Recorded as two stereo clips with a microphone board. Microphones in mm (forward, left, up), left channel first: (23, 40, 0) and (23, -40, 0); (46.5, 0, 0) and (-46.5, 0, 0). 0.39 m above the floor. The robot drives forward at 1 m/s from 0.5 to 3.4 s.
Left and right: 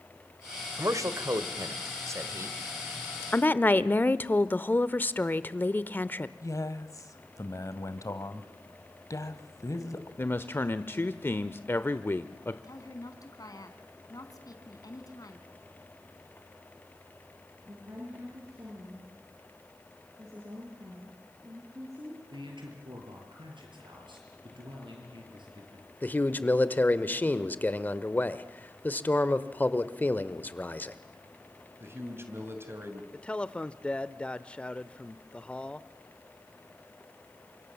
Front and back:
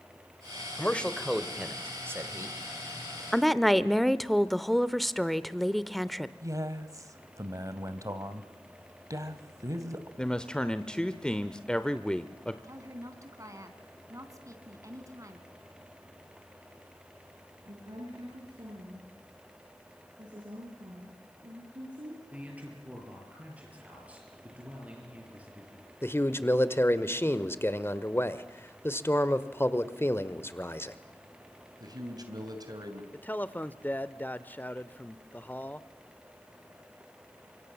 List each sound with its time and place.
0.8 s a man speaking: 65° right, 1.7 m; by 3.2 s 150° right, 2.5 m
3.3 s a woman speaking: 70° left, 0.8 m; by 6.3 s 85° left, 0.8 m
6.4 s a man speaking: 135° left, 1.9 m
10.2 s a woman speaking: 70° left, 0.9 m
12.6 s a woman speaking: 130° left, 3 m
17.7 s a woman speaking: 145° right, 6.5 m
22.3 s a man speaking: 105° right, 6.5 m
26.0 s a man speaking: 40° left, 1.3 m
31.8 s a man speaking: 145° right, 3 m
33.1 s a man speaking: 30° left, 0.8 m